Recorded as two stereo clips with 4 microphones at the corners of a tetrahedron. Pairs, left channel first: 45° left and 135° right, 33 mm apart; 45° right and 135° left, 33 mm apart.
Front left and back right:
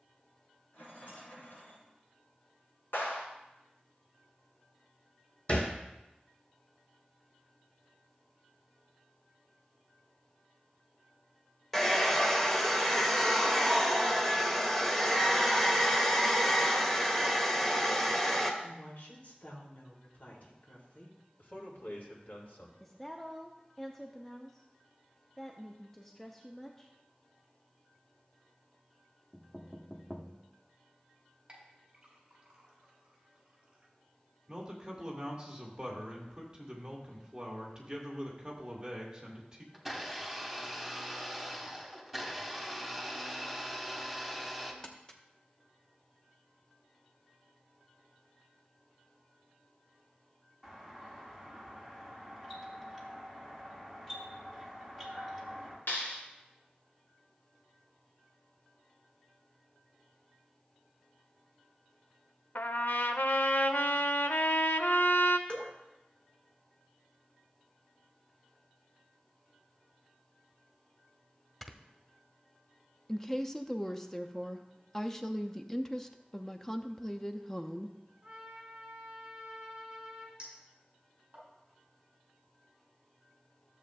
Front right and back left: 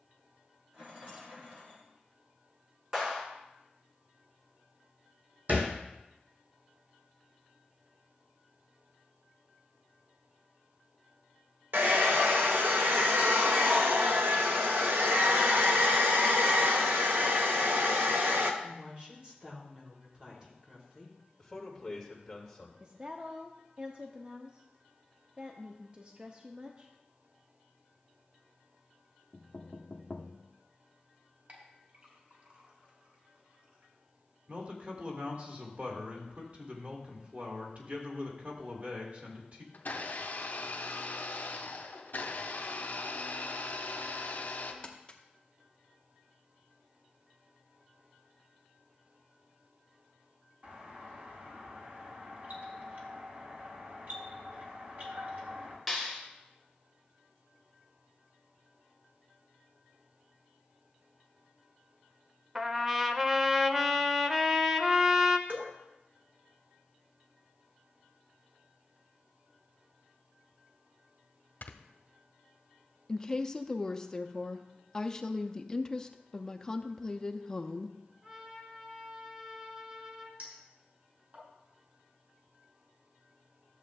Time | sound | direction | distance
0.7 | a rattle | 85° left | 5.5 m
2.9 | a clap | 60° left | 4.5 m
5.5 | a thud | 100° left | 1.9 m
11.7 | a hair dryer | 130° left | 0.9 m
18.6 | a woman speaking | 75° left | 3 m
21.4 | a man speaking | 35° left | 2 m
22.8 | a woman speaking | 120° left | 0.7 m
29.3 | knocking | 10° right | 1.1 m
31.5 | a clink | 160° left | 2.5 m
34.5 | a man speaking | 160° left | 2 m
39.7 | a blender | 40° right | 1.2 m
44.8 | crumpling | 5° right | 1.0 m
50.6 | a doorbell | 135° left | 1.8 m
55.9 | a clap | 45° left | 2.5 m
62.5 | a trumpet | 55° left | 0.6 m
65.5 | dripping | 100° left | 1.8 m
71.6 | snoring | 35° right | 0.8 m
73.1 | a woman speaking | 5° right | 0.5 m
78.2 | a trumpet | 170° left | 1.7 m
80.4 | a clink | 165° left | 3.5 m